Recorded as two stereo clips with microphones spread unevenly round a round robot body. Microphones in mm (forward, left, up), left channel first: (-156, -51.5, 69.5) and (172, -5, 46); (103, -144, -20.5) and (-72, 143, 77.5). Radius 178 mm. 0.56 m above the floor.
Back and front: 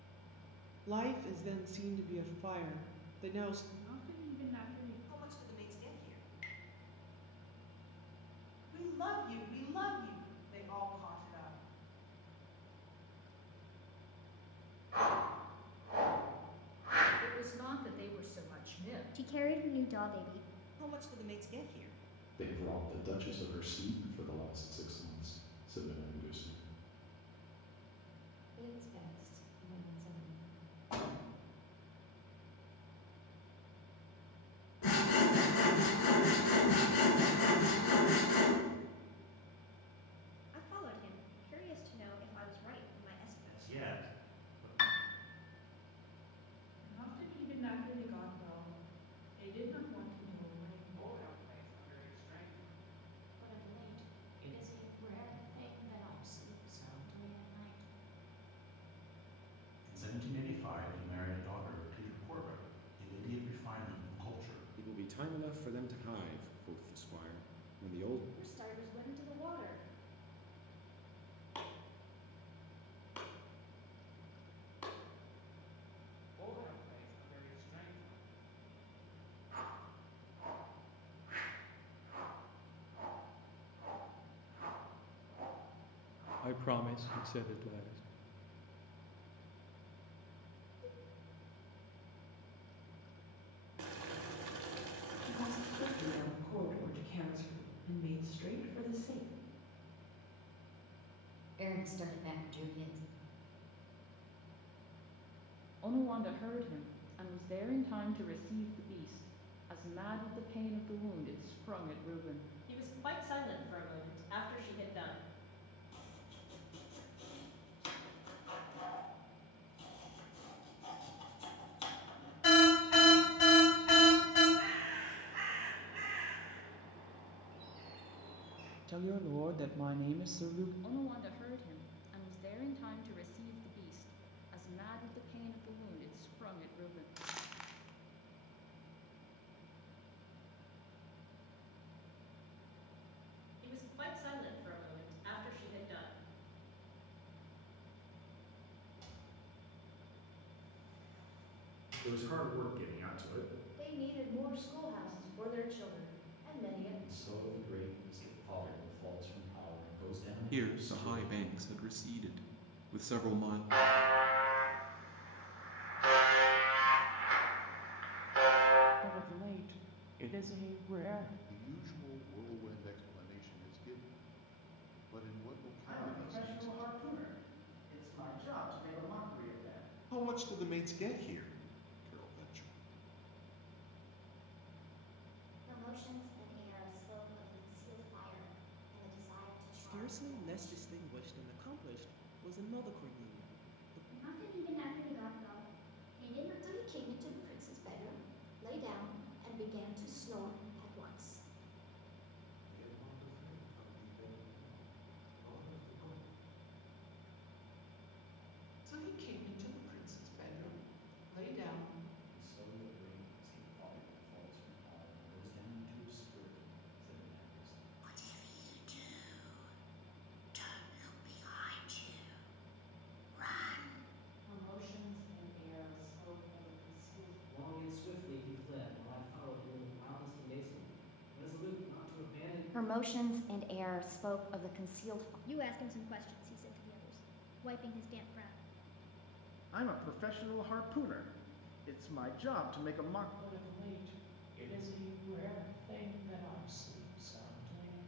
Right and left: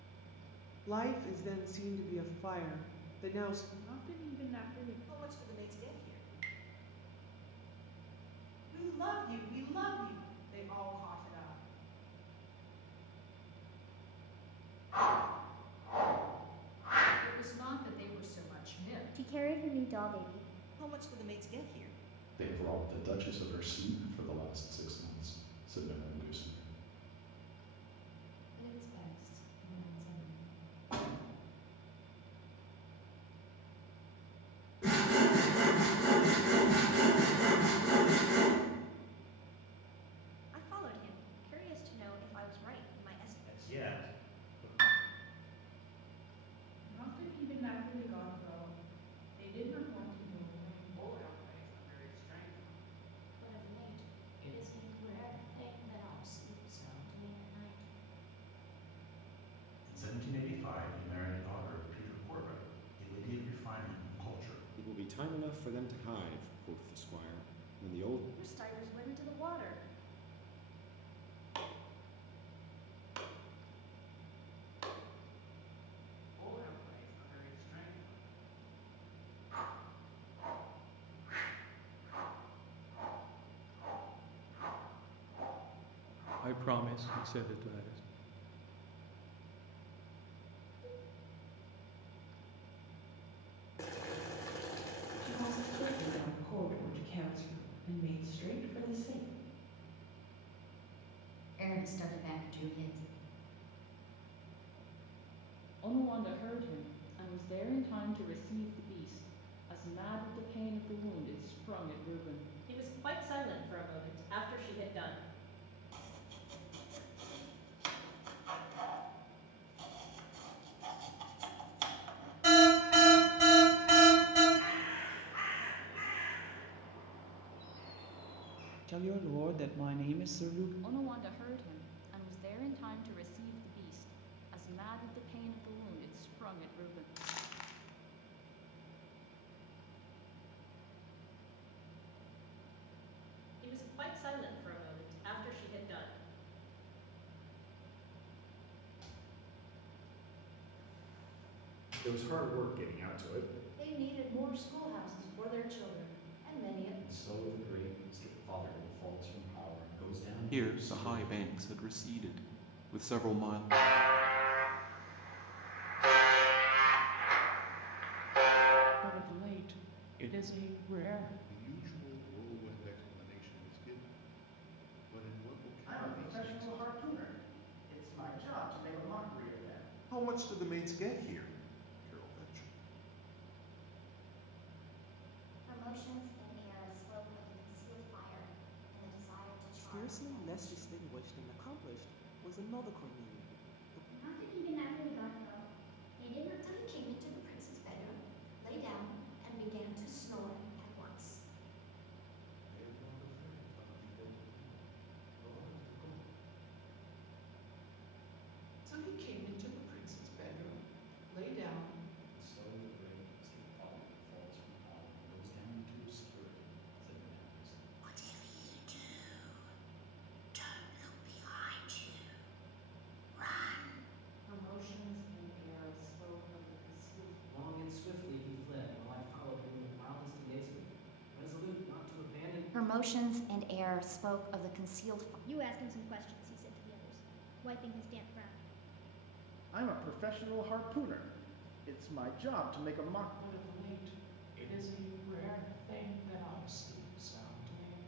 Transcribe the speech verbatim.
Life is then seen to be a fire that now. So much for the mate to get here. We love you, we love you, they all caught him out. It was not that they were so much miffed. She carried her new doll baby. How much did the mates get here? They've robbed the Duchess of her sleep for the last six months, said Baron Lugosi. At its best, no one's I followed him, curious to know if I was right in my estimate. As yet. But not that he didn't really got it all. They did not want him to away. Boreal plays under his strain. But of late, it has been rare that they let off sleep so day and night. In seventeen eighty-five, he married a daughter of Peter Courtwright, a lady of refinement and culture. It will be time enough for them to hive, quoth the squire, when the old stivers went into the water. Boreal plays under his strength. I promise, he said at last. He passed swiftly down the corridor to Karen's room and made straight for the safe. Aaron started back at Juliet. Onuwanda heard him and was there in time to receive the beast. As mad with the pain of the wound, it sprung at Reuben. He was quite silent for a moment after she had done. Tell your lord that my name is Sir Luke. Onuwanda heard him and was there in time to receive the beast. As mad with the pain of the wound, it sprung at Reuben. He was quite silent for a moment after she had done. It was hard work getting out to it. They needed more schoolhouses for their children, and many of the skull of the great Mister Fothergill falls from power and goes down. Here the high banks had receded, with several miles. But of late, it is a rare. The usual whirlwind explanation is given, but in what locality? I'm a professional harpooner. It's my job to make a mockery of them. How much did the mates get here? Carol ventured. Her motions gave me a slope of a concealed fire and the desire to charge. Scarcely less distinguished and accomplished was another Cornelia. Not that even after they got it all, they did not till he came into the prince's bedroom, lay down, and began to snore at once. I am not afraid of the dead alone, nor of the goat. So he came into the prince's bedroom, lay down. The skull of the great Mister Fothergill falls from power and goes down into obscurity, said Madame Lucy. Whatever you do, don't look behind you. Run! Her motions in the air spoke of a concealed. Long and swiftly he fled, while I followed him in the wildest amazement, resolute not to abandon. Her motions and air spoke of the concealed. You ask him some questions, he said to the others, wiping his damp brow. I'm a professional harpooner. It's my job to make a mock. But of late, it is a rare thing that I sleep soundly.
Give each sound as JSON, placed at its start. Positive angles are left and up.
{"t": 0.9, "sound": "a woman speaking", "azimuth_deg": -30, "distance_m": 1.0}
{"t": 3.7, "sound": "a woman speaking", "azimuth_deg": 15, "distance_m": 0.9}
{"t": 5.1, "sound": "a man speaking", "azimuth_deg": -155, "distance_m": 2.5}
{"t": 6.4, "sound": "tapping", "azimuth_deg": 120, "distance_m": 1.9}
{"t": 8.7, "sound": "a woman speaking", "azimuth_deg": -170, "distance_m": 2.5}
{"t": 14.9, "sound": "a whoosh", "azimuth_deg": -50, "distance_m": 3.5}
{"t": 17.2, "sound": "a woman speaking", "azimuth_deg": -75, "distance_m": 2.0}
{"t": 19.1, "sound": "a woman speaking", "azimuth_deg": -135, "distance_m": 0.8}
{"t": 20.8, "sound": "a man speaking", "azimuth_deg": 40, "distance_m": 1.0}
{"t": 22.4, "sound": "a man speaking", "azimuth_deg": 115, "distance_m": 1.6}
{"t": 28.6, "sound": "a woman speaking", "azimuth_deg": -60, "distance_m": 2.0}
{"t": 30.9, "sound": "a door slam", "azimuth_deg": -150, "distance_m": 4.5}
{"t": 34.8, "sound": "sawing", "azimuth_deg": -150, "distance_m": 3.0}
{"t": 40.5, "sound": "a woman speaking", "azimuth_deg": 135, "distance_m": 1.4}
{"t": 43.5, "sound": "a man speaking", "azimuth_deg": -5, "distance_m": 1.6}
{"t": 44.8, "sound": "a piano", "azimuth_deg": 180, "distance_m": 1.1}
{"t": 46.8, "sound": "a woman speaking", "azimuth_deg": -155, "distance_m": 3.5}
{"t": 50.9, "sound": "a woman speaking", "azimuth_deg": 70, "distance_m": 4.5}
{"t": 53.4, "sound": "a woman speaking", "azimuth_deg": -25, "distance_m": 1.4}
{"t": 59.9, "sound": "a man speaking", "azimuth_deg": -70, "distance_m": 4.5}
{"t": 64.8, "sound": "a man speaking", "azimuth_deg": 45, "distance_m": 0.7}
{"t": 68.4, "sound": "a woman speaking", "azimuth_deg": 75, "distance_m": 1.3}
{"t": 71.5, "sound": "chopping", "azimuth_deg": 105, "distance_m": 2.5}
{"t": 76.4, "sound": "a woman speaking", "azimuth_deg": -100, "distance_m": 2.5}
{"t": 79.5, "sound": "a whoosh", "azimuth_deg": 55, "distance_m": 1.1}
{"t": 86.4, "sound": "a man speaking", "azimuth_deg": 175, "distance_m": 0.6}
{"t": 90.8, "sound": "a cowbell", "azimuth_deg": -80, "distance_m": 4.0}
{"t": 93.8, "sound": "boiling", "azimuth_deg": 10, "distance_m": 1.2}
{"t": 95.2, "sound": "a woman speaking", "azimuth_deg": -140, "distance_m": 2.5}
{"t": 101.6, "sound": "a woman speaking", "azimuth_deg": -65, "distance_m": 2.5}
{"t": 105.8, "sound": "a woman speaking", "azimuth_deg": -70, "distance_m": 1.0}
{"t": 112.7, "sound": "a woman speaking", "azimuth_deg": 175, "distance_m": 1.4}
{"t": 115.9, "sound": "chopping", "azimuth_deg": 115, "distance_m": 1.3}
{"t": 122.4, "sound": "an alarm", "azimuth_deg": -150, "distance_m": 4.5}
{"t": 124.6, "sound": "a bird", "azimuth_deg": 25, "distance_m": 1.7}
{"t": 128.9, "sound": "a woman speaking", "azimuth_deg": 40, "distance_m": 0.6}
{"t": 130.8, "sound": "a woman speaking", "azimuth_deg": 150, "distance_m": 0.8}
{"t": 137.2, "sound": "crumpling", "azimuth_deg": -80, "distance_m": 0.7}
{"t": 143.6, "sound": "a woman speaking", "azimuth_deg": 65, "distance_m": 2.5}
{"t": 149.0, "sound": "a rattle", "azimuth_deg": 35, "distance_m": 1.4}
{"t": 152.0, "sound": "a man speaking", "azimuth_deg": 50, "distance_m": 1.5}
{"t": 153.8, "sound": "a woman speaking", "azimuth_deg": 100, "distance_m": 3.0}
{"t": 157.0, "sound": "a man speaking", "azimuth_deg": 25, "distance_m": 4.5}
{"t": 160.5, "sound": "a man speaking", "azimuth_deg": 15, "distance_m": 0.8}
{"t": 163.7, "sound": "a buzzer", "azimuth_deg": 50, "distance_m": 1.7}
{"t": 169.0, "sound": "a woman speaking", "azimuth_deg": 65, "distance_m": 0.7}
{"t": 171.5, "sound": "a man speaking", "azimuth_deg": -95, "distance_m": 1.2}
{"t": 175.8, "sound": "a man speaking", "azimuth_deg": 40, "distance_m": 5.0}
{"t": 180.1, "sound": "a man speaking", "azimuth_deg": -105, "distance_m": 1.0}
{"t": 185.7, "sound": "a woman speaking", "azimuth_deg": -60, "distance_m": 3.0}
{"t": 189.8, "sound": "a woman speaking", "azimuth_deg": -15, "distance_m": 0.7}
{"t": 194.1, "sound": "a woman speaking", "azimuth_deg": 60, "distance_m": 5.5}
{"t": 196.6, "sound": "a woman speaking", "azimuth_deg": -70, "distance_m": 2.0}
{"t": 202.7, "sound": "a man speaking", "azimuth_deg": -160, "distance_m": 2.5}
{"t": 208.9, "sound": "a woman speaking", "azimuth_deg": 180, "distance_m": 2.5}
{"t": 212.3, "sound": "a man speaking", "azimuth_deg": 70, "distance_m": 3.5}
{"t": 218.0, "sound": "whispering", "azimuth_deg": 175, "distance_m": 1.3}
{"t": 224.4, "sound": "a woman speaking", "azimuth_deg": 20, "distance_m": 5.5}
{"t": 227.5, "sound": "a man speaking", "azimuth_deg": 120, "distance_m": 2.5}
{"t": 232.7, "sound": "a woman speaking", "azimuth_deg": 100, "distance_m": 0.7}
{"t": 235.5, "sound": "a woman speaking", "azimuth_deg": -160, "distance_m": 0.6}
{"t": 239.7, "sound": "a man speaking", "azimuth_deg": -165, "distance_m": 0.7}
{"t": 243.4, "sound": "a woman speaking", "azimuth_deg": 80, "distance_m": 3.0}